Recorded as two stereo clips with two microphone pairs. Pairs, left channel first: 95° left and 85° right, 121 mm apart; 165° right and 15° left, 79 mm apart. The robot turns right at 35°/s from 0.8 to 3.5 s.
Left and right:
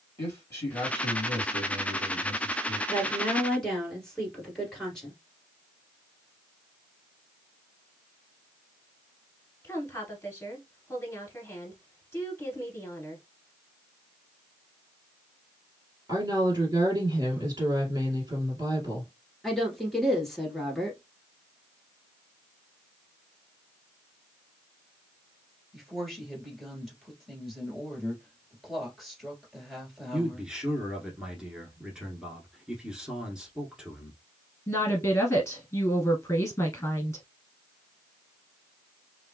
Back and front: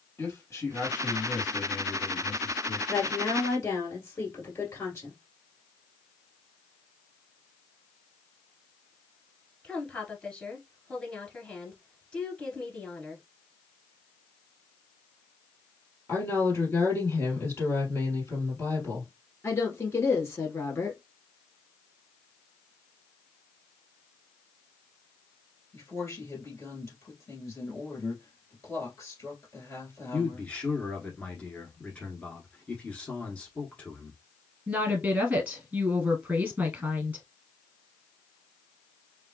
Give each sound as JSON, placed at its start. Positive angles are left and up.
{"t": 0.2, "sound": "a man speaking", "azimuth_deg": 150, "distance_m": 2.0}
{"t": 2.9, "sound": "a woman speaking", "azimuth_deg": 155, "distance_m": 1.8}
{"t": 9.6, "sound": "a woman speaking", "azimuth_deg": 135, "distance_m": 1.3}
{"t": 16.1, "sound": "a woman speaking", "azimuth_deg": -130, "distance_m": 2.5}
{"t": 19.4, "sound": "a woman speaking", "azimuth_deg": 180, "distance_m": 1.4}
{"t": 25.7, "sound": "a woman speaking", "azimuth_deg": -175, "distance_m": 2.0}
{"t": 30.1, "sound": "a man speaking", "azimuth_deg": -150, "distance_m": 1.1}
{"t": 34.7, "sound": "a woman speaking", "azimuth_deg": 60, "distance_m": 1.5}